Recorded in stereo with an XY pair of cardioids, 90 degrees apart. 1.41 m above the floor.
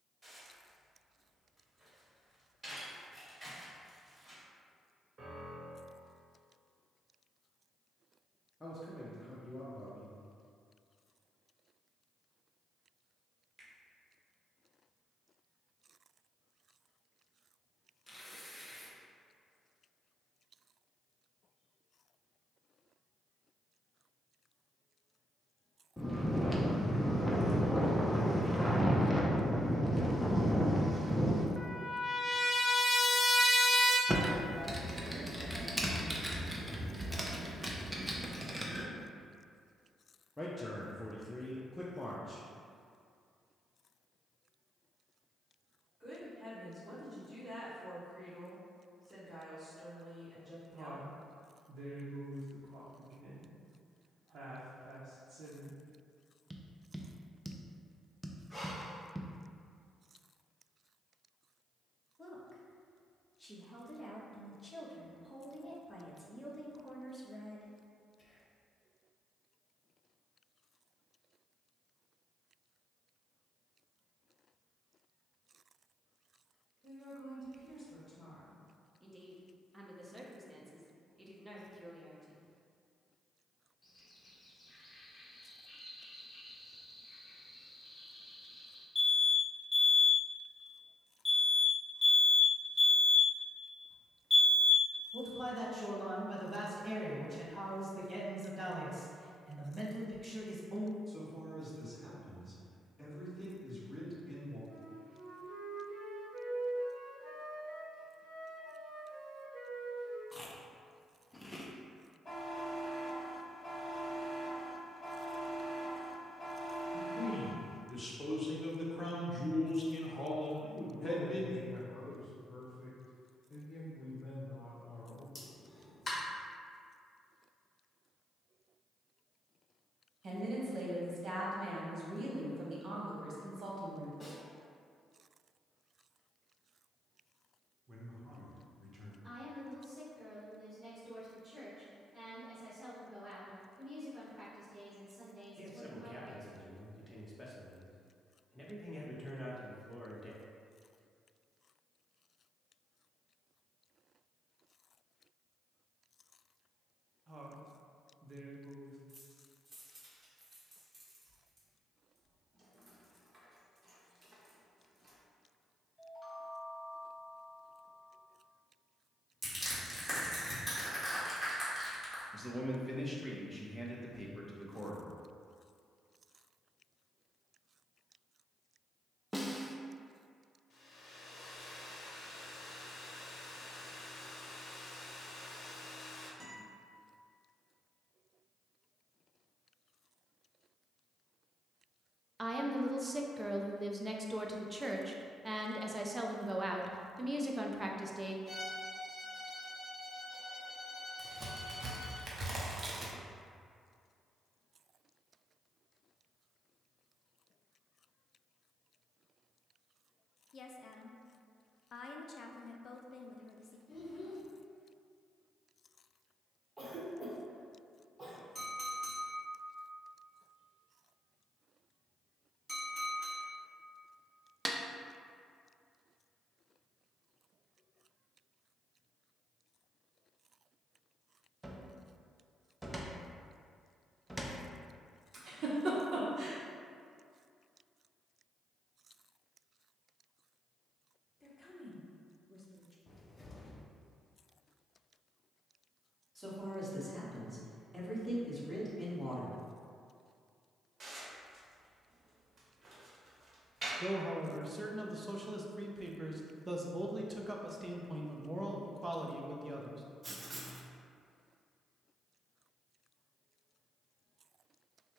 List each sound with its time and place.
0.2 s dishes clattering: 20° right, 1.7 m
5.2 s a piano: 40° right, 1.1 m
8.6 s a man speaking: 15° left, 0.8 m
13.6 s a finger snap: 35° right, 1.2 m
18.1 s tearing paper: 5° left, 0.7 m
26.0 s snoring: 10° left, 0.7 m
31.6 s a trumpet: 20° left, 0.6 m
34.1 s typing on a keyboard: 10° right, 0.7 m
40.4 s a man speaking: 20° left, 0.7 m
46.0 s a woman speaking: 5° right, 1.9 m
50.7 s a woman speaking: 65° right, 0.8 m
56.5 s tapping: 5° right, 0.5 m
58.5 s breathing: 5° left, 1.2 m
62.2 s a woman speaking: 5° left, 1.3 m
68.2 s whispering: 25° left, 1.5 m
76.8 s a woman speaking: 20° left, 1.8 m
79.0 s a woman speaking: 15° right, 1.0 m
83.8 s a bird: 25° left, 1.1 m
89.0 s an alarm: 5° left, 1.4 m
95.1 s a man speaking: 25° right, 1.8 m
101.1 s a man speaking: 5° right, 1.9 m
104.7 s a flute: 70° right, 0.9 m
110.3 s chewing: 5° left, 0.6 m
112.2 s a buzzer: 35° left, 1.2 m
116.9 s a man speaking: 20° left, 1.3 m
120.6 s a man speaking: 50° left, 0.8 m
125.3 s a pop: 30° left, 1.3 m
130.2 s a woman speaking: 60° right, 1.2 m
134.2 s a snare drum: 25° left, 1.7 m
137.9 s a man speaking: 35° right, 1.1 m
139.2 s a woman speaking: 15° right, 1.6 m
145.6 s a man speaking: 5° left, 1.3 m
157.3 s a woman speaking: 35° right, 0.9 m
159.1 s keys jangling: 30° right, 1.2 m
166.0 s a chime: straight ahead, 0.6 m
169.4 s crushing: 15° right, 1.6 m
172.3 s a man speaking: 5° right, 1.0 m
179.3 s a snare drum: 5° right, 0.5 m
180.7 s a hair dryer: 60° left, 0.8 m
186.4 s a guitar: 20° right, 1.4 m
192.4 s a woman speaking: 20° right, 0.6 m
198.4 s a violin: 25° left, 1.9 m
201.2 s a crack: 45° right, 0.8 m
210.5 s a woman speaking: 60° left, 0.5 m
213.9 s a child speaking: 45° left, 1.3 m
216.8 s a cough: 25° right, 1.4 m
218.6 s a clink: straight ahead, 1.8 m
224.7 s a snare drum: 25° right, 0.5 m
231.6 s a cupboard door: 10° right, 0.6 m
235.3 s a giggle: 55° right, 0.9 m
241.4 s a woman speaking: 20° left, 1.2 m
243.1 s a cupboard door: 30° left, 0.7 m
246.3 s a man speaking: 10° right, 1.5 m
251.0 s dishes clattering: 45° right, 1.2 m
254.0 s a man speaking: 25° right, 0.7 m
260.2 s writing: 30° right, 0.7 m